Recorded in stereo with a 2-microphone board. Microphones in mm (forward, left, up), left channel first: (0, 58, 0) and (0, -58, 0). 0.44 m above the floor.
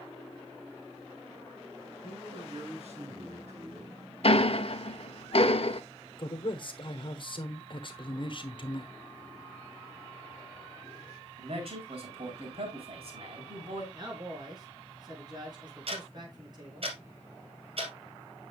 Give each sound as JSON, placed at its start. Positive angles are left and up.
{"t": 2.0, "sound": "a man speaking", "side_deg": -60, "distance_m": 3.5}
{"t": 4.2, "sound": "ticking", "side_deg": 55, "distance_m": 0.6}
{"t": 6.2, "sound": "a man speaking", "side_deg": 45, "distance_m": 1.2}
{"t": 11.4, "sound": "a man speaking", "side_deg": -60, "distance_m": 4.5}
{"t": 13.9, "sound": "a man speaking", "side_deg": -35, "distance_m": 5.5}
{"t": 15.9, "sound": "ticking", "side_deg": -55, "distance_m": 2.5}